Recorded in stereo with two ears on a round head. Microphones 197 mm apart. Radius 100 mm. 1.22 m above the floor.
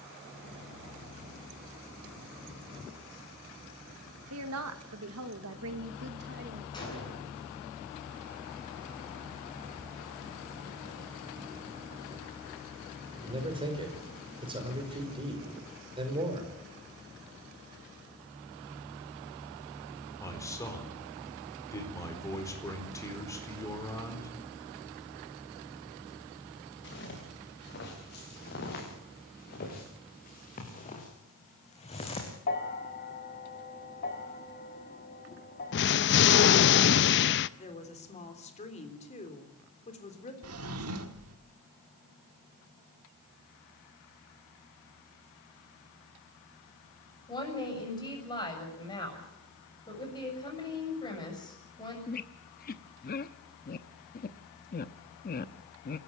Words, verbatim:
Fear not, for behold, I bring you good tidings. Never think it. It's a hundred feet deep, and more. My son, did my voice bring tears to your eyes? There was a small stream, too, which was ripped from the sea. One may indeed lie with the mouth, but with the accompanying grimace, one...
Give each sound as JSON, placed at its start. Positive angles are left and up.
{"t": 4.3, "sound": "a woman speaking", "side_deg": -75, "distance_m": 2.0}
{"t": 6.7, "sound": "a gunshot", "side_deg": 20, "distance_m": 9.5}
{"t": 13.2, "sound": "a man speaking", "side_deg": -25, "distance_m": 5.5}
{"t": 20.2, "sound": "a man speaking", "side_deg": 15, "distance_m": 4.5}
{"t": 26.8, "sound": "footsteps", "side_deg": 55, "distance_m": 9.0}
{"t": 32.5, "sound": "a bell", "side_deg": 45, "distance_m": 1.7}
{"t": 35.7, "sound": "an explosion", "side_deg": 55, "distance_m": 0.6}
{"t": 37.6, "sound": "a woman speaking", "side_deg": 35, "distance_m": 3.5}
{"t": 40.4, "sound": "a drawer", "side_deg": -75, "distance_m": 1.9}
{"t": 47.3, "sound": "a woman speaking", "side_deg": 20, "distance_m": 7.0}
{"t": 52.1, "sound": "a squeak", "side_deg": 40, "distance_m": 0.9}